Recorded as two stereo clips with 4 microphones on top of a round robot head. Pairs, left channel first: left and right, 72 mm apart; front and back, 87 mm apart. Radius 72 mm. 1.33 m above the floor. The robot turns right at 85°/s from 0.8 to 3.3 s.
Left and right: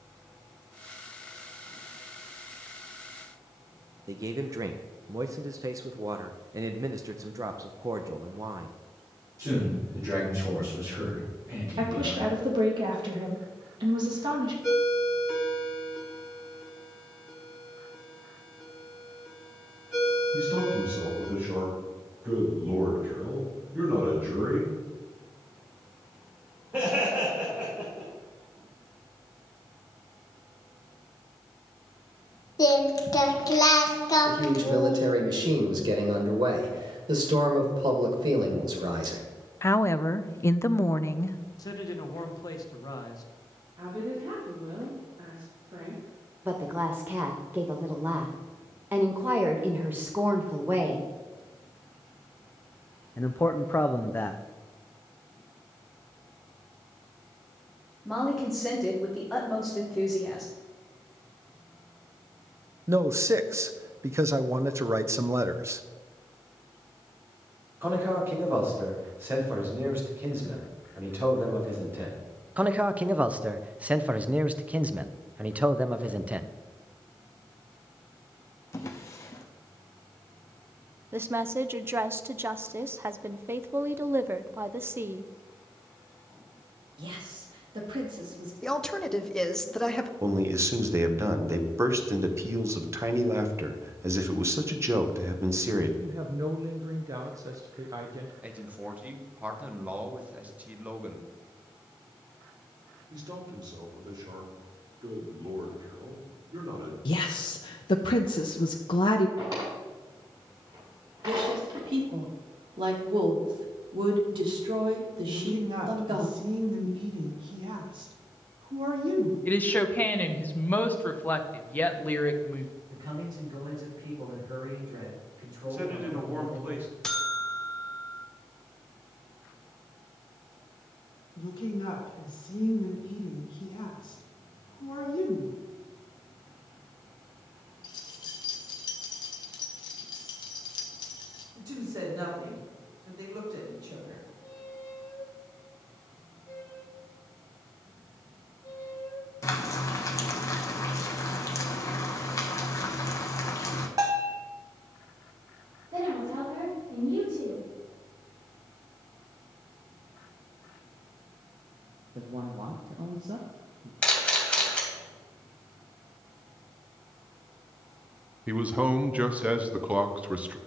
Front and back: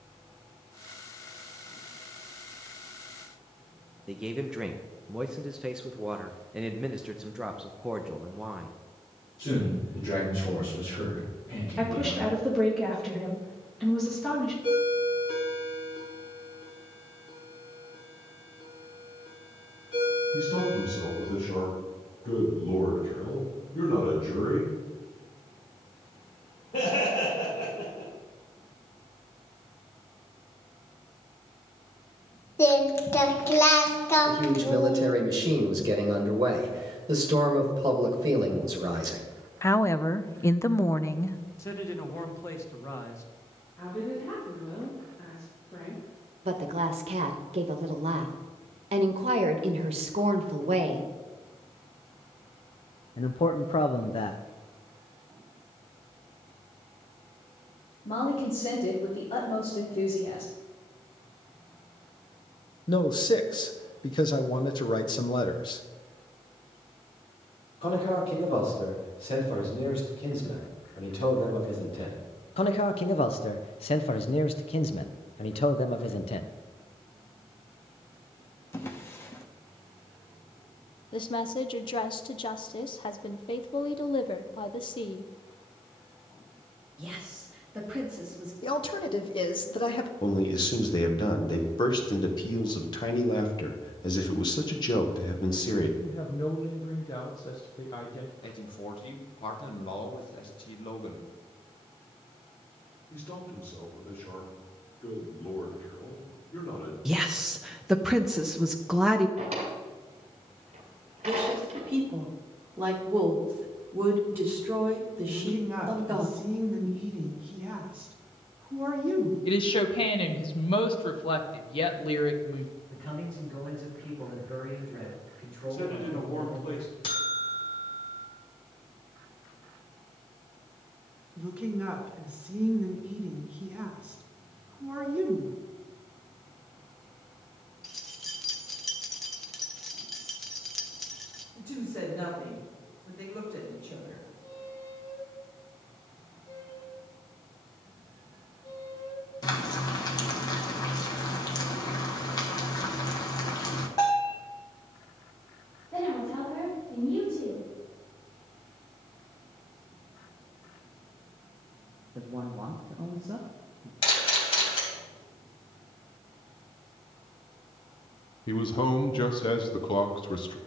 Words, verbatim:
They gave him drink, moistened his face with water, and administered some drops of cordial and wine. Soon the dragon's horse was heard panting I pushed behind. out of the brake after him, and was astonished. He stopped himself with a sharp, "Good Lord, Carol, you're not a jury." A huge military machine was getting underway. The storm of public feeling was rising. However, in the morning... Set it in a warm place to rise. How did it happen, Will? Asked Frank. But the glass cat gave a little laugh and inquired in her scornful way. An important problem, that. Molly consented with the utmost enthusiasm. No, six, because I wanted to write some letters. Conachar, king of Ulster, sent for his nearest kinsmen, and he told them of his intent. Conachar, king of Ulster, sent for his nearest kinsmen, and he told them of his intent. This message addressed to justice has been faithfully delivered by the sea. Yes, the princess was... The alternative is that I have... Only as soon as they have done, they burst into peals of tiny laughter, as if it was such a joke to have been serious. You have no lingering doubts as to the identity. eighteen forty, partner-in-law with S T Logan. He stopped himself with a sharp, "Good Lord, Carol, you're not a..." Yes, the princess was glad. People, like wolves, would destroy the sheep of God. Seeing the meeting, he asked, "Who are you?" It is Chopin in his most reflective yet lyric movement. The comings and goings of people in hurry and dread. Control. Set it in a warm place. Looking up and seeing them eating, he asked, "Who are you?" The two said nothing, but they looked at each other. Then I will tell her, and you too. Does one want to own some? He was home just as the clocks were striking.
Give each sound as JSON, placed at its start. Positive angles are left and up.
{"t": 4.1, "sound": "a man speaking", "azimuth_deg": -100, "distance_m": 0.6}
{"t": 9.4, "sound": "a man speaking", "azimuth_deg": -50, "distance_m": 3.5}
{"t": 11.8, "sound": "a woman speaking", "azimuth_deg": -85, "distance_m": 2.0}
{"t": 14.6, "sound": "a ringtone", "azimuth_deg": -5, "distance_m": 4.5}
{"t": 20.3, "sound": "a man speaking", "azimuth_deg": -35, "distance_m": 5.0}
{"t": 26.7, "sound": "laughter", "azimuth_deg": -25, "distance_m": 4.0}
{"t": 32.6, "sound": "singing", "azimuth_deg": 60, "distance_m": 1.3}
{"t": 34.2, "sound": "a man speaking", "azimuth_deg": -125, "distance_m": 1.7}
{"t": 39.6, "sound": "a woman speaking", "azimuth_deg": 50, "distance_m": 0.5}
{"t": 41.6, "sound": "a man speaking", "azimuth_deg": 60, "distance_m": 1.4}
{"t": 43.8, "sound": "a woman speaking", "azimuth_deg": -70, "distance_m": 2.5}
{"t": 46.5, "sound": "a woman speaking", "azimuth_deg": -160, "distance_m": 1.0}
{"t": 53.2, "sound": "a man speaking", "azimuth_deg": 25, "distance_m": 0.5}
{"t": 58.0, "sound": "a woman speaking", "azimuth_deg": 0, "distance_m": 1.6}
{"t": 62.9, "sound": "a man speaking", "azimuth_deg": -40, "distance_m": 0.7}
{"t": 67.8, "sound": "a man speaking", "azimuth_deg": -30, "distance_m": 3.0}
{"t": 72.6, "sound": "a man speaking", "azimuth_deg": -20, "distance_m": 0.6}
{"t": 78.7, "sound": "a drawer", "azimuth_deg": 55, "distance_m": 0.9}
{"t": 81.1, "sound": "a woman speaking", "azimuth_deg": -30, "distance_m": 0.6}
{"t": 87.0, "sound": "a woman speaking", "azimuth_deg": -95, "distance_m": 2.0}
{"t": 88.6, "sound": "a woman speaking", "azimuth_deg": 10, "distance_m": 1.0}
{"t": 90.2, "sound": "a man speaking", "azimuth_deg": -40, "distance_m": 1.2}
{"t": 96.0, "sound": "a woman speaking", "azimuth_deg": -50, "distance_m": 0.8}
{"t": 98.4, "sound": "a man speaking", "azimuth_deg": -20, "distance_m": 1.5}
{"t": 103.1, "sound": "a man speaking", "azimuth_deg": -70, "distance_m": 3.0}
{"t": 107.0, "sound": "a woman speaking", "azimuth_deg": 95, "distance_m": 0.6}
{"t": 109.4, "sound": "a drawer", "azimuth_deg": -150, "distance_m": 1.2}
{"t": 111.2, "sound": "a woman speaking", "azimuth_deg": -105, "distance_m": 1.8}
{"t": 115.3, "sound": "a woman speaking", "azimuth_deg": -100, "distance_m": 1.7}
{"t": 119.5, "sound": "a woman speaking", "azimuth_deg": 25, "distance_m": 0.9}
{"t": 122.9, "sound": "a man speaking", "azimuth_deg": -80, "distance_m": 5.0}
{"t": 125.7, "sound": "a man speaking", "azimuth_deg": -25, "distance_m": 2.5}
{"t": 127.0, "sound": "a buzzer", "azimuth_deg": 10, "distance_m": 1.4}
{"t": 131.4, "sound": "a woman speaking", "azimuth_deg": 115, "distance_m": 1.9}
{"t": 137.8, "sound": "keys jangling", "azimuth_deg": 90, "distance_m": 1.0}
{"t": 141.6, "sound": "a woman speaking", "azimuth_deg": -70, "distance_m": 4.5}
{"t": 144.4, "sound": "a squeak", "azimuth_deg": 45, "distance_m": 1.9}
{"t": 149.4, "sound": "frying", "azimuth_deg": 45, "distance_m": 1.4}
{"t": 154.0, "sound": "a bell", "azimuth_deg": -55, "distance_m": 1.6}
{"t": 155.9, "sound": "a woman speaking", "azimuth_deg": -70, "distance_m": 4.0}
{"t": 162.2, "sound": "a man speaking", "azimuth_deg": -115, "distance_m": 0.9}
{"t": 164.0, "sound": "a camera shutter", "azimuth_deg": 15, "distance_m": 2.0}
{"t": 168.5, "sound": "a man speaking", "azimuth_deg": -20, "distance_m": 0.8}